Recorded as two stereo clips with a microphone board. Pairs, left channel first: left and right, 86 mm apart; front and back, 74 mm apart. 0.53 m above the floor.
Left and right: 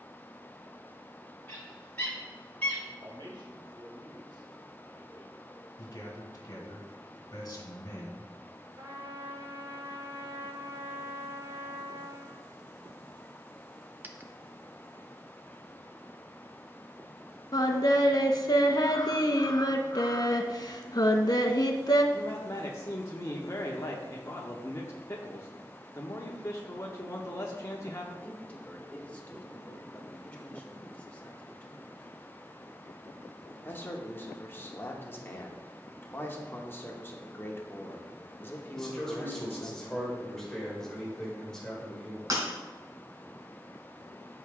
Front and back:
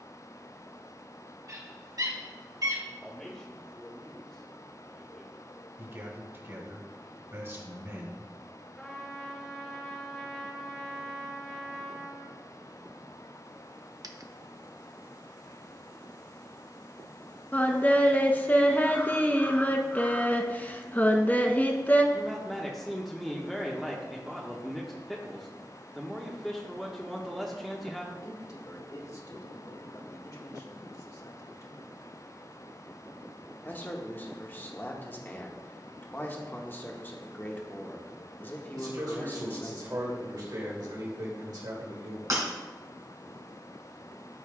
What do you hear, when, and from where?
1.5 s a bird: 160° left, 4 m
3.0 s a man speaking: 85° right, 2 m
5.8 s a man speaking: 125° left, 2 m
8.8 s a trumpet: 80° right, 1.5 m
14.0 s a dropped coin: 155° right, 0.7 m
17.5 s singing: 60° left, 0.7 m
22.1 s a man speaking: 90° left, 0.9 m
28.2 s a man speaking: 20° left, 1.5 m
33.6 s a man speaking: 45° left, 1.1 m
38.7 s a man speaking: 170° left, 2.5 m
42.3 s breaking glass: 140° right, 3 m